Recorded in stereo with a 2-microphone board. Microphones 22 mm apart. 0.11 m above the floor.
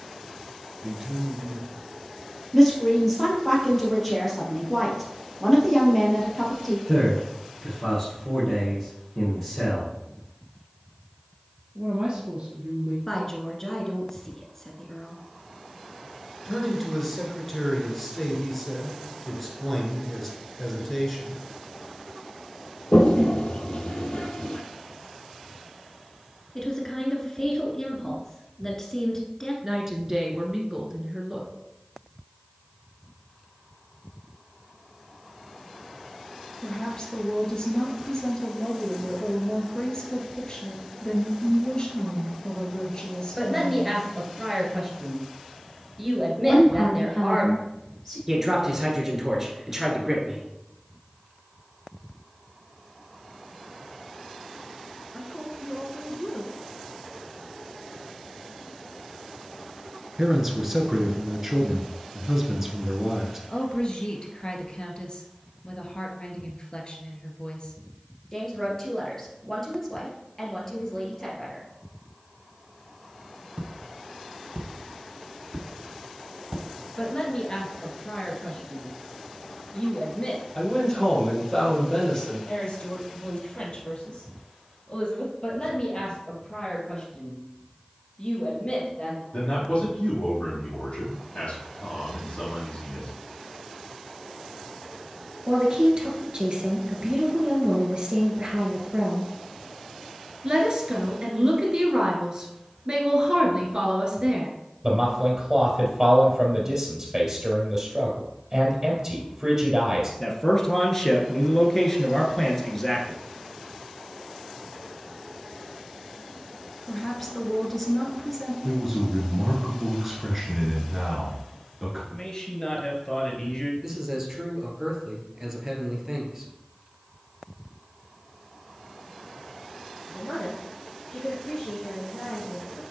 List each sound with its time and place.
0.8 s a man speaking: 20° right (ahead or behind), 1.2 m
2.5 s a woman speaking: centre (ahead or behind), 2 m
6.9 s a man speaking: 20° left (ahead or behind), 3 m
11.8 s a woman speaking: 45° right (ahead or behind), 1.7 m
13.1 s a woman speaking: 15° left (ahead or behind), 1.1 m
16.4 s a man speaking: 5° left (ahead or behind), 1.9 m
22.9 s a toilet flushing: 50° left (ahead or behind), 1.0 m
26.6 s a woman speaking: 15° left (ahead or behind), 1.4 m
29.6 s a woman speaking: 20° right (ahead or behind), 1.2 m
36.6 s a woman speaking: 30° left (ahead or behind), 2 m
43.4 s a man speaking: 10° right (ahead or behind), 1.8 m
46.4 s a woman speaking: 15° left (ahead or behind), 3 m
48.3 s a man speaking: 15° right (ahead or behind), 2.0 m
55.1 s a woman speaking: 10° left (ahead or behind), 1.1 m
60.2 s a man speaking: 15° right (ahead or behind), 1.2 m
63.5 s a woman speaking: 40° left (ahead or behind), 1.5 m
68.3 s a woman speaking: 15° left (ahead or behind), 2.5 m
73.6 s footsteps: 80° right, 1.4 m; by 76.6 s 35° right (ahead or behind), 2.5 m
77.0 s a man speaking: 35° left (ahead or behind), 1.4 m
80.5 s a man speaking: 20° left (ahead or behind), 3 m
82.5 s a woman speaking: 45° left (ahead or behind), 3 m
85.4 s a man speaking: 30° left (ahead or behind), 3 m
89.3 s a man speaking: 50° left (ahead or behind), 3.5 m
95.5 s a woman speaking: 40° right (ahead or behind), 1.8 m
100.4 s a woman speaking: 35° right (ahead or behind), 1.5 m
104.8 s a man speaking: 30° right (ahead or behind), 2.5 m
110.2 s a man speaking: 15° left (ahead or behind), 1.4 m
116.9 s a woman speaking: 5° left (ahead or behind), 1.4 m
118.6 s a man speaking: 5° right (ahead or behind), 1.3 m
122.1 s a man speaking: 30° left (ahead or behind), 1.6 m
123.8 s a man speaking: 20° right (ahead or behind), 1.9 m
130.1 s a woman speaking: 30° left (ahead or behind), 2 m